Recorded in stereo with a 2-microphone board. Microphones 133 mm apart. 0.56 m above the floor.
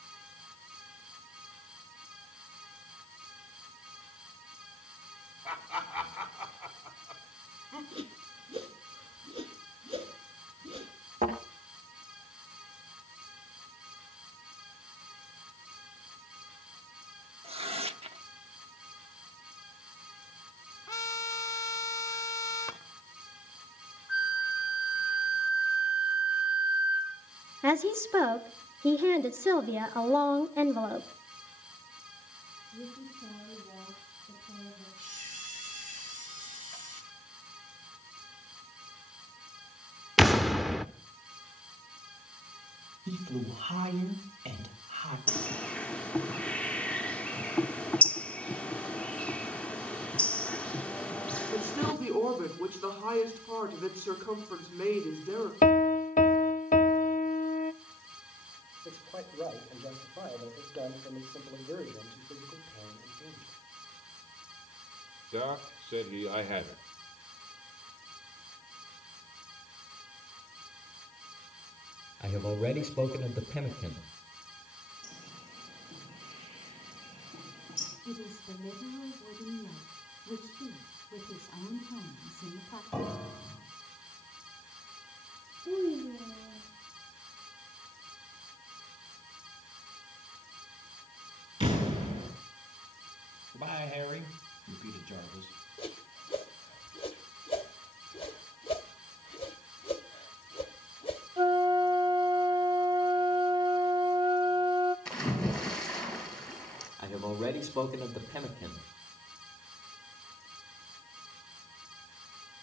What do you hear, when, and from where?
5.5 s laughter: 10° right (ahead or behind), 4 m
7.9 s a whoosh: 45° right (ahead or behind), 1.3 m
11.2 s a thud: 80° right, 8.5 m
17.4 s tearing paper: 45° right (ahead or behind), 0.8 m
20.9 s a trumpet: 25° left (ahead or behind), 0.9 m
22.7 s a chime: 10° left (ahead or behind), 1.4 m
24.1 s a flute: 10° right (ahead or behind), 5.5 m
27.6 s a woman speaking: 20° right (ahead or behind), 1.0 m
32.7 s a woman speaking: 10° left (ahead or behind), 10 m
35.0 s a camera shutter: 70° right (ahead or behind), 7.5 m
40.2 s an explosion: centre (ahead or behind), 0.6 m
43.1 s a woman speaking: 55° right (ahead or behind), 3.5 m
45.3 s a bird: 10° left (ahead or behind), 0.6 m
51.5 s a woman speaking: 15° right (ahead or behind), 4.5 m
55.6 s a piano: 75° left (ahead or behind), 0.6 m
58.9 s a man speaking: 10° right (ahead or behind), 2.5 m
65.3 s a man speaking: 60° right (ahead or behind), 1.4 m
72.2 s a man speaking: 5° right (ahead or behind), 6.5 m
75.0 s a bird: 40° right (ahead or behind), 6 m
78.0 s a woman speaking: 20° left (ahead or behind), 2.0 m
82.9 s a piano: centre (ahead or behind), 4.5 m
85.7 s a child speaking: 35° right (ahead or behind), 5 m
91.6 s an explosion: 40° right (ahead or behind), 9 m
93.5 s a man speaking: 75° right (ahead or behind), 3 m
95.8 s a whoosh: 40° left (ahead or behind), 0.9 m
101.4 s a flute: 35° right (ahead or behind), 0.9 m
105.0 s a splash: 5° left (ahead or behind), 5.5 m
107.0 s a man speaking: 25° right (ahead or behind), 3.5 m